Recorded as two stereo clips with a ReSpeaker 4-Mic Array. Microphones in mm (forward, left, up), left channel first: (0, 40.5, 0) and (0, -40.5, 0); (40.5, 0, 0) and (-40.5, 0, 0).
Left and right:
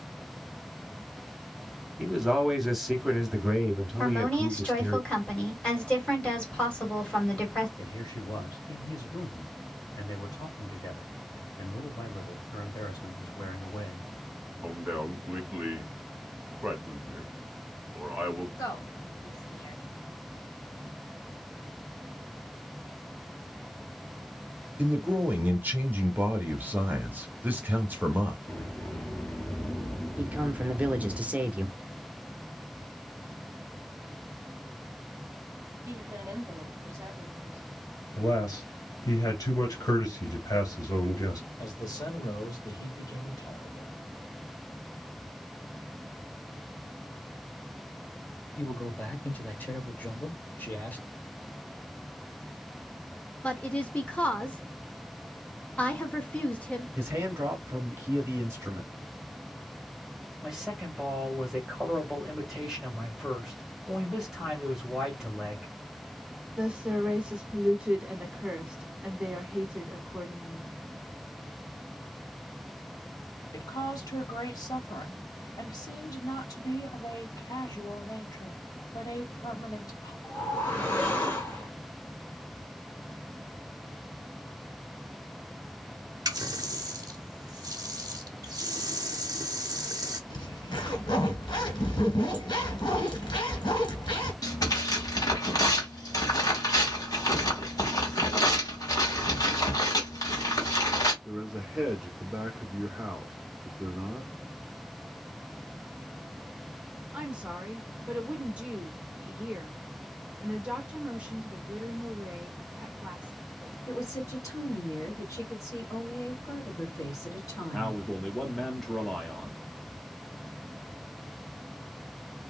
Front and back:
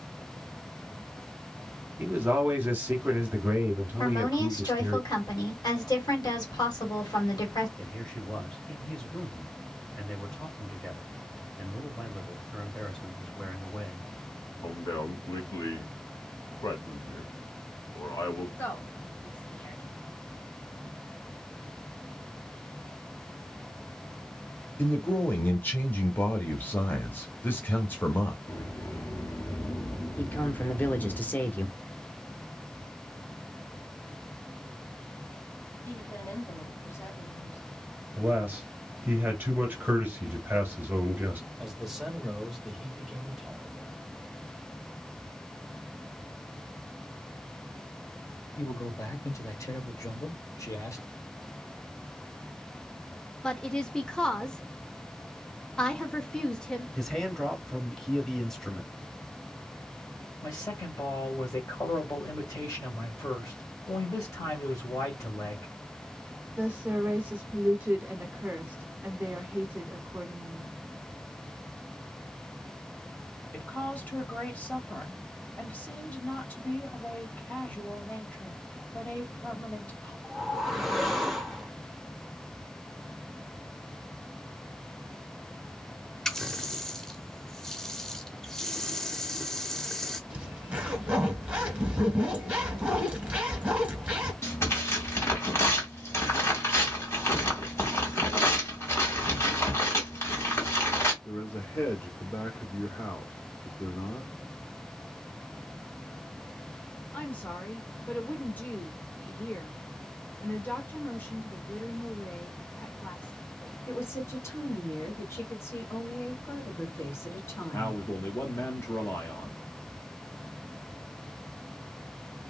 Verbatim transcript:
He was always as secret as the grave until he had Harmonious, joyful company, as different as possible from the depressed. Here she was, in his room, and they were talking together, and little by little, her embarrassment was wearing away. Calm down quickly, threatened me, or I will... Go. In the growing and changing body of science, this counts for much. He'd come from the villages to save you. Alas, he had too much courtesy to pass his own guest. As the sun rose, the heat became intolerable. You will go back into that terrible jungle? She asked. But it is because I have refused him. His hand dropped from the key of the instrument. My second ball was a colorable imitation of my first, only this time it was white to leg. Thus their race is polluted and accursed, and they are hated accordingly. It caused her great suffering, and seemed not to be of a casual nature, but a permanent... There is a hedge at the back of your house, is there not? I'm sorry, but it wouldn't do here. And the doctor motioned to the glittering array of cut glass plates. It was such a tiny mirror that she could see only a part of her face at a time. Now with only one man to rely on.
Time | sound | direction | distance
2.0 | a man speaking | 175° right | 0.9 m
4.0 | a woman speaking | 20° left | 2 m
7.8 | a man speaking | 80° left | 1.9 m
14.6 | a man speaking | 10° right | 1.8 m
18.6 | a woman speaking | 60° left | 1.7 m
24.8 | a man speaking | 45° right | 1.0 m
28.5 | a sliding door | 30° left | 1.0 m
30.2 | a man speaking | 40° right | 0.8 m
35.9 | a woman speaking | 30° right | 1.3 m
38.2 | a man speaking | 115° left | 1.8 m
41.6 | a man speaking | 95° left | 1.4 m
48.6 | a man speaking | 30° left | 1.1 m
53.4 | a woman speaking | 65° left | 0.7 m
57.0 | a man speaking | 80° right | 1.0 m
60.4 | a man speaking | 5° right | 1.7 m
66.6 | a woman speaking | 150° right | 1.1 m
73.5 | a woman speaking | 65° left | 1.5 m
80.2 | a whoosh | 95° left | 1.3 m
86.2 | a running tap | 85° right | 0.7 m
90.3 | a zipper | 105° left | 1.5 m
94.4 | tearing paper | 55° left | 1.7 m
101.2 | a man speaking | 15° right | 1.0 m
107.1 | a woman speaking | 35° right | 1.0 m
113.9 | a woman speaking | 50° left | 2.5 m
117.7 | a man speaking | 10° left | 0.9 m